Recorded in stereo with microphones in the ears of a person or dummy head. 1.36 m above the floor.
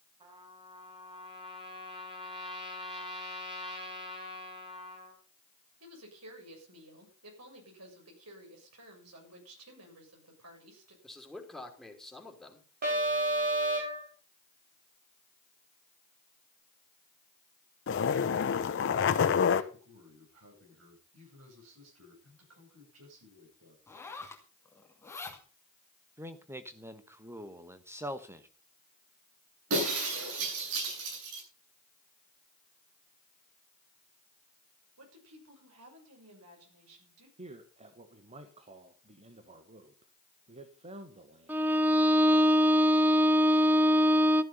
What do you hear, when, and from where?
0.2 s a trumpet: 25° right (ahead or behind), 3.5 m
5.8 s a woman speaking: 90° right, 7 m
11.0 s a man speaking: centre (ahead or behind), 3 m
12.8 s an alarm: 50° right (ahead or behind), 6 m
17.9 s a zipper: 60° left (ahead or behind), 1.2 m
19.7 s a man speaking: 85° right, 9 m
23.9 s a zipper: 15° left (ahead or behind), 2.5 m
26.2 s a man speaking: 15° right (ahead or behind), 1.2 m
29.7 s breaking glass: 80° right, 9.5 m
35.0 s a woman speaking: 85° right, 6 m
37.4 s a man speaking: 35° right (ahead or behind), 1.5 m
41.5 s a violin: 10° right (ahead or behind), 0.7 m